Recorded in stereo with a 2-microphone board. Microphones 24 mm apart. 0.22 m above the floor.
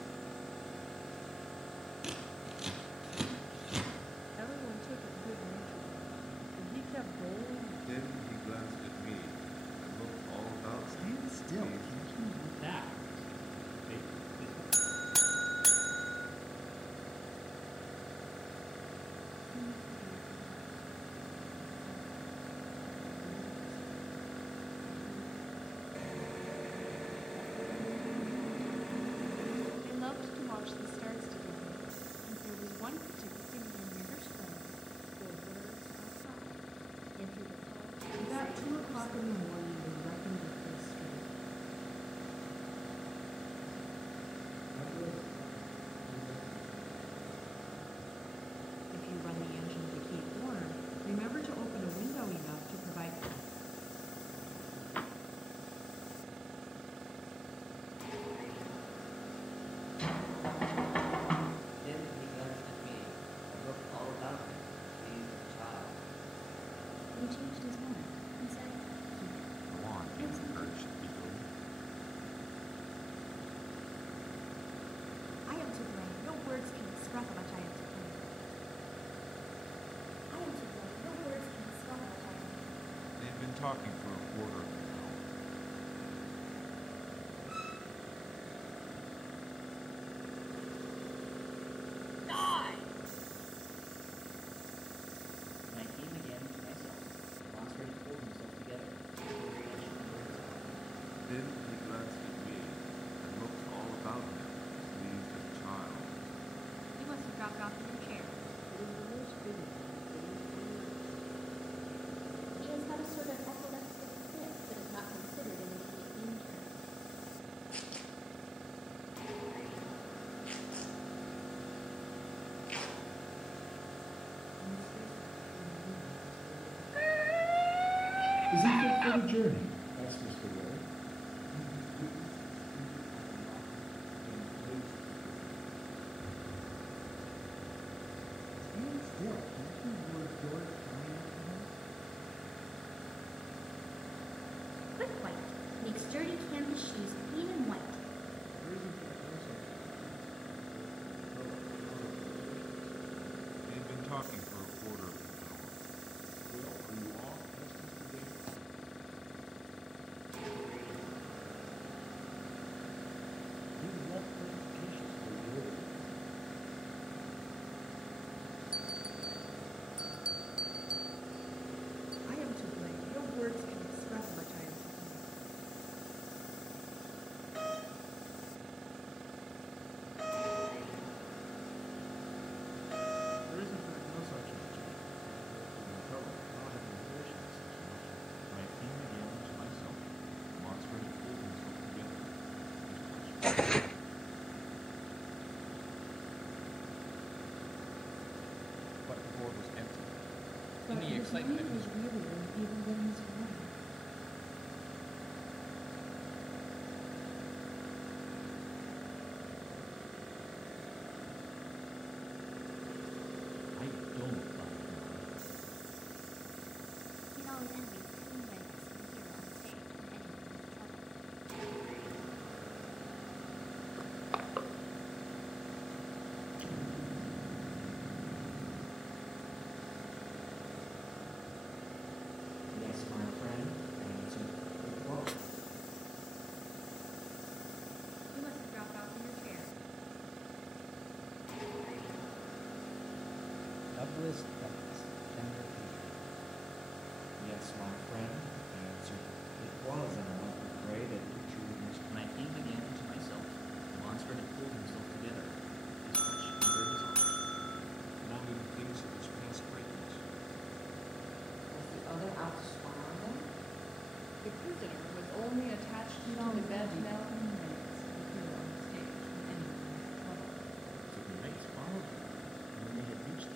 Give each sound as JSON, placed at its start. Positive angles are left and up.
{"t": 2.0, "sound": "scissors", "side_deg": -15, "distance_m": 4.5}
{"t": 4.4, "sound": "a woman speaking", "side_deg": -20, "distance_m": 1.1}
{"t": 7.9, "sound": "a man speaking", "side_deg": 20, "distance_m": 4.0}
{"t": 10.9, "sound": "a man speaking", "side_deg": 10, "distance_m": 2.0}
{"t": 12.6, "sound": "a man speaking", "side_deg": -25, "distance_m": 4.0}
{"t": 14.7, "sound": "a buzzer", "side_deg": 5, "distance_m": 1.5}
{"t": 19.4, "sound": "a woman speaking", "side_deg": -15, "distance_m": 9.5}
{"t": 25.9, "sound": "a drill", "side_deg": 15, "distance_m": 4.5}
{"t": 29.8, "sound": "a woman speaking", "side_deg": -30, "distance_m": 2.5}
{"t": 33.5, "sound": "a woman speaking", "side_deg": -10, "distance_m": 3.0}
{"t": 38.2, "sound": "a woman speaking", "side_deg": 5, "distance_m": 2.0}
{"t": 44.8, "sound": "a man speaking", "side_deg": 60, "distance_m": 8.0}
{"t": 48.9, "sound": "a woman speaking", "side_deg": 45, "distance_m": 2.5}
{"t": 53.2, "sound": "a drawer", "side_deg": 70, "distance_m": 1.1}
{"t": 60.0, "sound": "knocking", "side_deg": 40, "distance_m": 1.5}
{"t": 61.8, "sound": "a man speaking", "side_deg": 25, "distance_m": 6.5}
{"t": 67.2, "sound": "a woman speaking", "side_deg": 0, "distance_m": 3.5}
{"t": 69.7, "sound": "a man speaking", "side_deg": 40, "distance_m": 1.7}
{"t": 75.5, "sound": "a woman speaking", "side_deg": -35, "distance_m": 2.5}
{"t": 80.3, "sound": "a woman speaking", "side_deg": 0, "distance_m": 8.0}
{"t": 83.2, "sound": "a man speaking", "side_deg": 30, "distance_m": 1.2}
{"t": 87.5, "sound": "a violin", "side_deg": -15, "distance_m": 7.5}
{"t": 92.3, "sound": "a shout", "side_deg": 25, "distance_m": 1.3}
{"t": 95.7, "sound": "a man speaking", "side_deg": -10, "distance_m": 4.5}
{"t": 101.3, "sound": "a man speaking", "side_deg": -15, "distance_m": 2.0}
{"t": 107.0, "sound": "a woman speaking", "side_deg": -40, "distance_m": 2.0}
{"t": 108.7, "sound": "a woman speaking", "side_deg": 65, "distance_m": 3.0}
{"t": 112.6, "sound": "a woman speaking", "side_deg": 0, "distance_m": 6.5}
{"t": 117.7, "sound": "tearing paper", "side_deg": 50, "distance_m": 4.0}
{"t": 124.6, "sound": "a woman speaking", "side_deg": 80, "distance_m": 7.5}
{"t": 126.9, "sound": "a scream", "side_deg": -25, "distance_m": 1.5}
{"t": 128.5, "sound": "a man speaking", "side_deg": 75, "distance_m": 4.0}
{"t": 131.5, "sound": "a man speaking", "side_deg": 15, "distance_m": 9.0}
{"t": 136.2, "sound": "an explosion", "side_deg": 30, "distance_m": 6.5}
{"t": 138.6, "sound": "a man speaking", "side_deg": 35, "distance_m": 2.0}
{"t": 144.9, "sound": "a woman speaking", "side_deg": -55, "distance_m": 3.5}
{"t": 148.6, "sound": "a man speaking", "side_deg": 45, "distance_m": 3.0}
{"t": 153.7, "sound": "a man speaking", "side_deg": -45, "distance_m": 2.0}
{"t": 156.5, "sound": "a man speaking", "side_deg": 45, "distance_m": 2.5}
{"t": 158.5, "sound": "a thud", "side_deg": -55, "distance_m": 3.0}
{"t": 163.8, "sound": "a man speaking", "side_deg": -75, "distance_m": 4.5}
{"t": 168.7, "sound": "a bell", "side_deg": -40, "distance_m": 0.7}
{"t": 172.3, "sound": "a woman speaking", "side_deg": -50, "distance_m": 3.0}
{"t": 177.5, "sound": "a doorbell", "side_deg": 0, "distance_m": 4.0}
{"t": 183.5, "sound": "a man speaking", "side_deg": -15, "distance_m": 3.0}
{"t": 188.5, "sound": "a man speaking", "side_deg": -35, "distance_m": 1.8}
{"t": 193.4, "sound": "tearing paper", "side_deg": 35, "distance_m": 0.6}
{"t": 199.1, "sound": "a man speaking", "side_deg": 0, "distance_m": 1.1}
{"t": 200.9, "sound": "a woman speaking", "side_deg": -25, "distance_m": 3.0}
{"t": 213.8, "sound": "a man speaking", "side_deg": -40, "distance_m": 2.0}
{"t": 217.3, "sound": "a woman speaking", "side_deg": 15, "distance_m": 2.0}
{"t": 224.0, "sound": "crushing", "side_deg": -30, "distance_m": 1.4}
{"t": 226.6, "sound": "an explosion", "side_deg": -65, "distance_m": 1.9}
{"t": 232.7, "sound": "a man speaking", "side_deg": 25, "distance_m": 9.0}
{"t": 235.3, "sound": "a snare drum", "side_deg": -15, "distance_m": 1.0}
{"t": 238.3, "sound": "a woman speaking", "side_deg": -10, "distance_m": 3.0}
{"t": 244.0, "sound": "a man speaking", "side_deg": -25, "distance_m": 1.3}
{"t": 247.4, "sound": "a man speaking", "side_deg": -10, "distance_m": 6.5}
{"t": 252.1, "sound": "a man speaking", "side_deg": -5, "distance_m": 3.0}
{"t": 256.1, "sound": "a buzzer", "side_deg": 50, "distance_m": 2.5}
{"t": 258.2, "sound": "a man speaking", "side_deg": -15, "distance_m": 2.5}
{"t": 261.7, "sound": "a woman speaking", "side_deg": 30, "distance_m": 7.0}
{"t": 264.4, "sound": "a woman speaking", "side_deg": 45, "distance_m": 4.5}
{"t": 266.2, "sound": "a woman speaking", "side_deg": -25, "distance_m": 1.9}
{"t": 271.1, "sound": "a man speaking", "side_deg": -65, "distance_m": 3.0}